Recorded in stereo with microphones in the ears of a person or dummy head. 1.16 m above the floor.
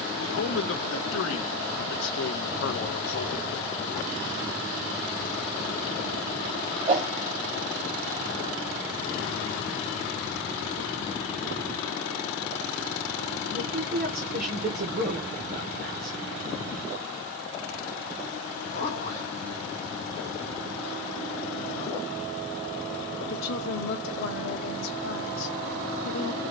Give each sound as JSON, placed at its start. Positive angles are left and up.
{"t": 0.2, "sound": "a man speaking", "side_deg": 65, "distance_m": 1.1}
{"t": 6.9, "sound": "a whoosh", "side_deg": -35, "distance_m": 1.7}
{"t": 13.5, "sound": "a man speaking", "side_deg": -45, "distance_m": 1.1}
{"t": 18.7, "sound": "a zipper", "side_deg": 55, "distance_m": 1.6}
{"t": 23.3, "sound": "a woman speaking", "side_deg": 65, "distance_m": 1.5}